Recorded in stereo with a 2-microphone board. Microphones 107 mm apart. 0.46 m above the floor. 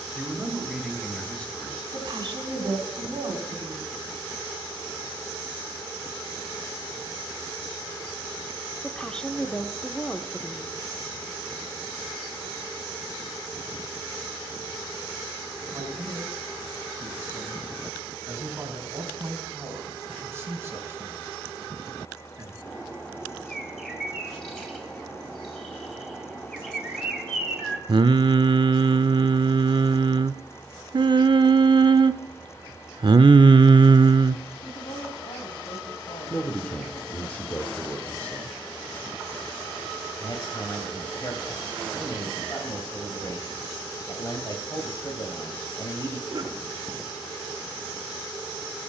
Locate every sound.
0.1 s a man speaking: 10° right (ahead or behind), 2.5 m; by 1.8 s 15° left (ahead or behind), 3 m
1.9 s a woman speaking: 45° right (ahead or behind), 4 m
8.8 s a woman speaking: 10° left (ahead or behind), 0.7 m
15.7 s a man speaking: 30° right (ahead or behind), 4 m
22.6 s a bird: 5° left (ahead or behind), 3 m
27.9 s singing: 50° right (ahead or behind), 0.5 m
34.6 s a woman speaking: 75° left (ahead or behind), 2.5 m
36.3 s a man speaking: 15° left (ahead or behind), 1.0 m
40.2 s a man speaking: 40° left (ahead or behind), 1.9 m
46.3 s a cough: 35° right (ahead or behind), 5 m